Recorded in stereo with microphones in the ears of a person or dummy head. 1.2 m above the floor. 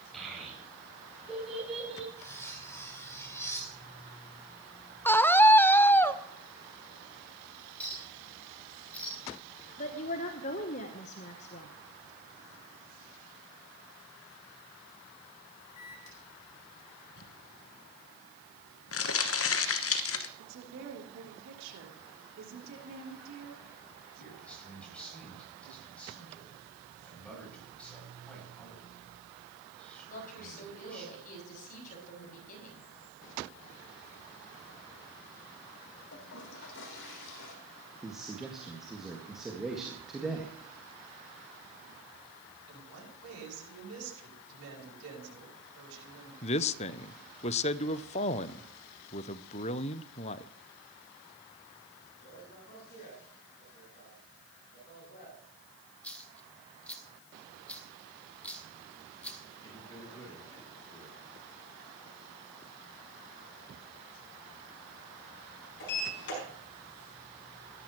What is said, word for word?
But you are not going yet, Miss Maxwell. It's a very pretty picture, isn't it, Mammy dear? Dear, the stranger seems disconcerted and muttered to himself quite audibly. Loved her so ill that he has deceived her from the beginning. These suggestions deserve consideration today. In what way is he a mystery? Demanded Denzil, approaching them. This thing was said to have fallen with a brilliant light.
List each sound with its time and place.
0.1 s a child speaking: centre (ahead or behind), 5 m; by 2.1 s 5° right (ahead or behind), 7 m
2.2 s cutlery clinking: 15° left (ahead or behind), 2 m
5.0 s a scream: 10° left (ahead or behind), 0.6 m
7.8 s a clink: 10° left (ahead or behind), 6 m
9.8 s a woman speaking: 40° left (ahead or behind), 1.1 m
15.8 s a microwave: 35° left (ahead or behind), 2.5 m
17.2 s crumpling: 70° left (ahead or behind), 1.1 m
20.4 s a woman speaking: 70° right (ahead or behind), 3.5 m
24.1 s a man speaking: 5° left (ahead or behind), 8 m
30.1 s a woman speaking: 45° left (ahead or behind), 7 m
36.1 s a toilet flushing: 70° left (ahead or behind), 3 m
38.0 s a man speaking: 5° right (ahead or behind), 1.9 m
42.7 s a woman speaking: 85° right, 8.5 m
46.4 s a man speaking: 35° left (ahead or behind), 0.6 m
52.2 s a man speaking: 50° left (ahead or behind), 9 m
56.0 s a dropped coin: 10° left (ahead or behind), 1.0 m
59.6 s a man speaking: 20° left (ahead or behind), 9.5 m
65.8 s a sliding door: 60° left (ahead or behind), 5 m